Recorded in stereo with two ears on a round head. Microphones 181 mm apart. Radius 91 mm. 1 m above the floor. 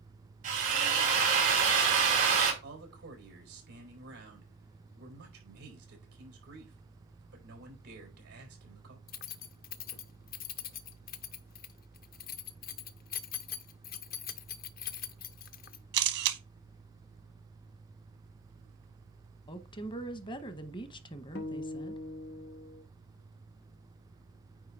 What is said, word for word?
All the courtiers standing round were much amazed at the king's grief, but no one dared to ask him the cause. Oak timber is better than beech timber, they said.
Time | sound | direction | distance
0.4 | a drill | 40° right (ahead or behind) | 4 m
2.6 | a man speaking | 55° right (ahead or behind) | 4 m
9.1 | keys jangling | 45° left (ahead or behind) | 0.6 m
15.9 | a camera shutter | 60° right (ahead or behind) | 1.0 m
19.5 | a woman speaking | 25° left (ahead or behind) | 0.8 m
21.4 | a guitar | 55° left (ahead or behind) | 1.0 m